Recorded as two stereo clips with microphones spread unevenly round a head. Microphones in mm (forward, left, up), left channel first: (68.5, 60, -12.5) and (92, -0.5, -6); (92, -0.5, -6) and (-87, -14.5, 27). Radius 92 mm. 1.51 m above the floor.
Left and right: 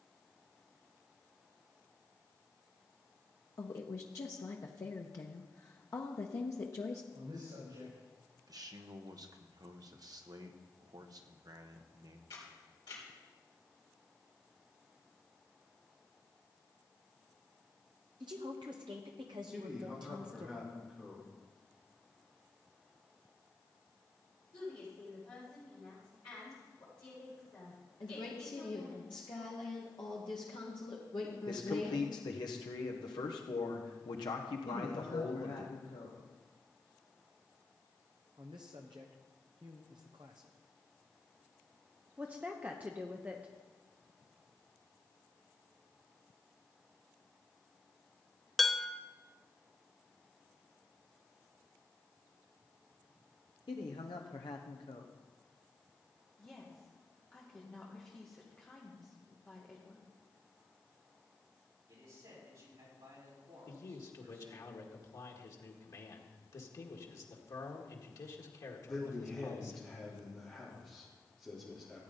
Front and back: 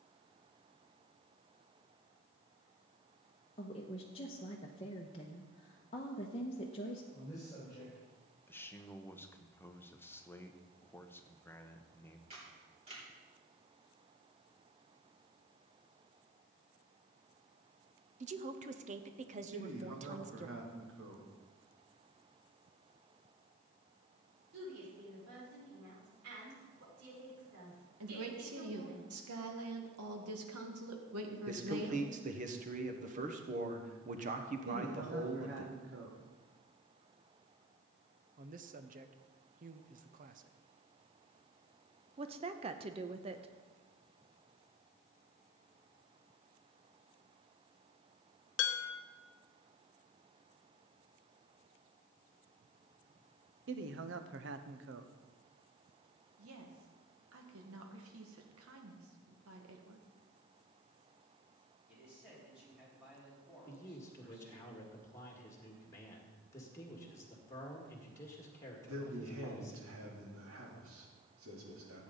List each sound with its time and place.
3.6 s a woman speaking: 70° left, 0.9 m
7.1 s a man speaking: 70° right, 5.5 m
8.5 s a man speaking: 80° right, 0.9 m
12.3 s a camera shutter: 125° left, 4 m
18.2 s a woman speaking: 120° right, 0.8 m
19.5 s a man speaking: 155° right, 2.5 m
24.5 s a woman speaking: 175° left, 5.5 m
28.0 s a woman speaking: 175° left, 1.6 m
31.5 s a man speaking: 130° left, 1.3 m
34.6 s a man speaking: 145° left, 1.5 m
38.4 s a man speaking: 125° right, 0.8 m
42.2 s a woman speaking: 135° right, 0.7 m
48.6 s dishes clattering: 20° left, 0.8 m
53.7 s a man speaking: 155° left, 0.9 m
56.4 s a woman speaking: 165° right, 1.8 m
61.9 s a man speaking: 90° right, 4.5 m
63.7 s a man speaking: 80° left, 1.8 m
68.8 s a man speaking: 165° right, 3.5 m